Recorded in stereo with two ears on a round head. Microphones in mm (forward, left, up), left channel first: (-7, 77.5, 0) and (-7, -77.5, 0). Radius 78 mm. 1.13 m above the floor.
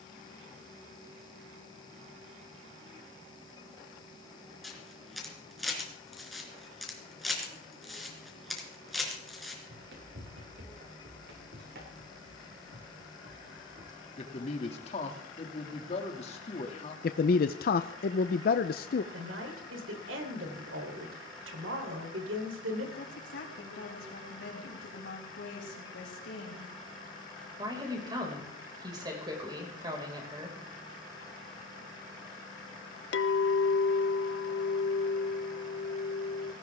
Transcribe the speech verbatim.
If the meat is tough, it will be better to stew it, not If the meat is tough, it will be better to stew. Tonight is the end of the old. Tomorrow begins the new. That's exactly what I was recommending to the Marquess and Christine. Why have you come? He said quickly, frowning at her.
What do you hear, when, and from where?
4.6 s a camera shutter: centre (ahead or behind), 4 m
9.7 s running footsteps: 65° right (ahead or behind), 5.5 m; by 14.0 s 45° right (ahead or behind), 2.5 m
14.2 s a man speaking: 35° left (ahead or behind), 2.5 m
17.0 s a man speaking: 55° left (ahead or behind), 0.7 m
19.1 s a woman speaking: 80° right, 3.5 m
22.9 s a woman speaking: 80° left, 6 m
27.6 s a woman speaking: 25° right (ahead or behind), 5.5 m
33.1 s a clink: 75° left (ahead or behind), 0.6 m